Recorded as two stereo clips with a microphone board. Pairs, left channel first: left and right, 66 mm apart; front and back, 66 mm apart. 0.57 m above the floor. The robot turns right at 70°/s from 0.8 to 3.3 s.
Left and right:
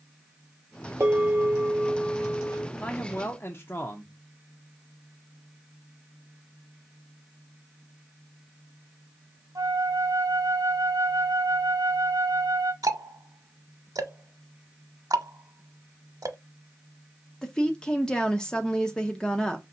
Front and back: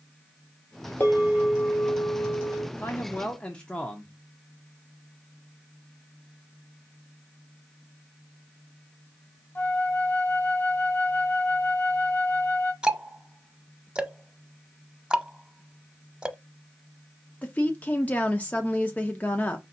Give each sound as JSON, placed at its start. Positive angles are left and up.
{"t": 1.0, "sound": "a bell", "azimuth_deg": -55, "distance_m": 1.6}
{"t": 2.8, "sound": "a man speaking", "azimuth_deg": 25, "distance_m": 0.7}
{"t": 9.6, "sound": "a flute", "azimuth_deg": -65, "distance_m": 1.1}
{"t": 12.8, "sound": "ticking", "azimuth_deg": -105, "distance_m": 0.7}
{"t": 17.4, "sound": "a woman speaking", "azimuth_deg": 25, "distance_m": 0.7}